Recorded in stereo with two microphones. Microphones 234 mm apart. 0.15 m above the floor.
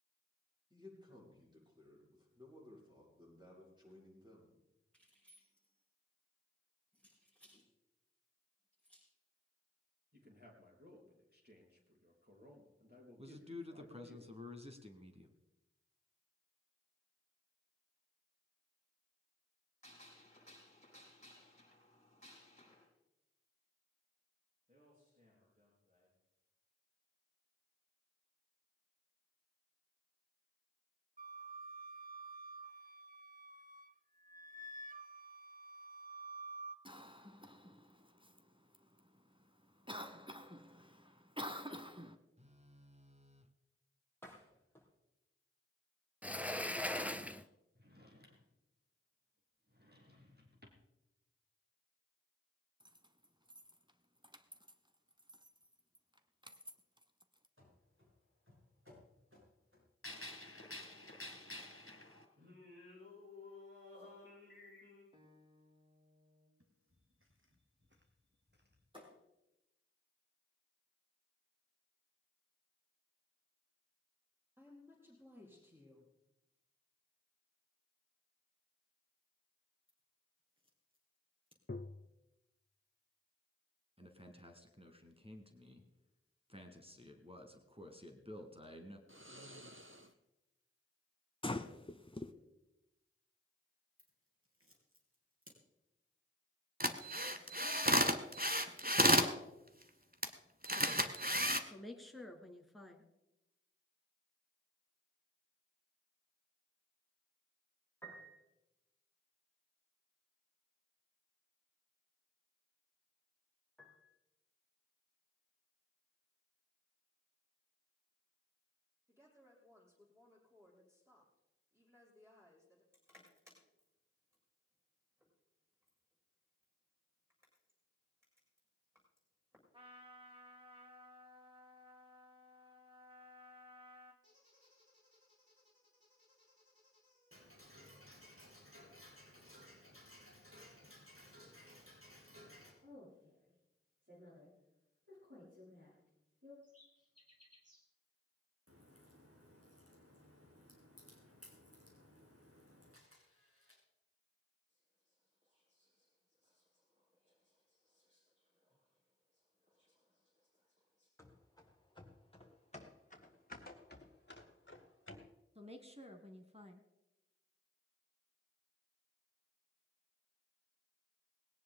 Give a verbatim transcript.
He had come, he declared, with no other thought than that of joining them. You can have my robe in exchange for your corona, and I will. Was it due to the presence of a resisting medium? They all stammer, don't they? I am much obliged to you. And a fantastic notion came to me. Fantasy it was, of course, he had built, I know. So make sure when you fire. Together at once with one accord had stopped, even as the eyes that... Oh, Fairy, said Mother, not quite so bad. You'll... So make sure when you fire.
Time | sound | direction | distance
0.7 | a man speaking | 20° right (ahead or behind) | 8 m
4.9 | keys jangling | 5° left (ahead or behind) | 6.5 m
10.1 | a man speaking | 45° right (ahead or behind) | 4 m
13.2 | a man speaking | 25° right (ahead or behind) | 1.4 m
19.8 | a gunshot | 30° left (ahead or behind) | 6.5 m
24.7 | a man speaking | 35° right (ahead or behind) | 7.5 m
31.2 | a flute | 35° right (ahead or behind) | 0.7 m
36.9 | a cough | 20° right (ahead or behind) | 1.1 m
42.4 | a phone buzzing | 30° right (ahead or behind) | 0.9 m
44.2 | a door slam | 10° left (ahead or behind) | 4 m
46.2 | a sliding door | 5° right (ahead or behind) | 0.7 m
47.8 | a drawer | 45° right (ahead or behind) | 2.5 m
52.8 | keys jangling | 20° right (ahead or behind) | 0.8 m
57.6 | running footsteps | 60° right (ahead or behind) | 7 m
60.0 | a gunshot | 65° left (ahead or behind) | 2 m
62.4 | singing | 55° right (ahead or behind) | 9.5 m
65.1 | a guitar | 20° right (ahead or behind) | 5 m
66.6 | footsteps | 70° right (ahead or behind) | 2 m
68.9 | a thud | 20° right (ahead or behind) | 3.5 m
74.6 | a woman speaking | 10° right (ahead or behind) | 4.5 m
79.9 | scissors | 20° right (ahead or behind) | 3 m
81.7 | tapping | 50° left (ahead or behind) | 0.7 m
84.0 | a man speaking | 25° right (ahead or behind) | 1.6 m
89.1 | snoring | 55° right (ahead or behind) | 1.2 m
91.4 | breathing | 20° left (ahead or behind) | 0.8 m
94.0 | scissors | 65° right (ahead or behind) | 3.5 m
96.8 | a drill | 40° right (ahead or behind) | 1.0 m
101.7 | a woman speaking | centre (ahead or behind) | 1.9 m
108.0 | a piano | 10° left (ahead or behind) | 5.5 m
113.8 | a piano | centre (ahead or behind) | 2.5 m
119.1 | a woman speaking | 10° right (ahead or behind) | 5.5 m
122.9 | crushing | 10° right (ahead or behind) | 8 m
129.7 | a trumpet | 20° right (ahead or behind) | 2.5 m
134.2 | a squeak | 35° right (ahead or behind) | 6.5 m
137.3 | ticking | 65° right (ahead or behind) | 4.5 m
142.8 | a woman speaking | 55° right (ahead or behind) | 9 m
146.6 | a bird | 85° right | 2 m
148.7 | a crack | 75° right (ahead or behind) | 3.5 m
152.9 | a camera shutter | 65° right (ahead or behind) | 4.5 m
154.7 | whispering | 30° right (ahead or behind) | 4.5 m
161.2 | running footsteps | 10° left (ahead or behind) | 3 m
165.6 | a woman speaking | 25° right (ahead or behind) | 1.1 m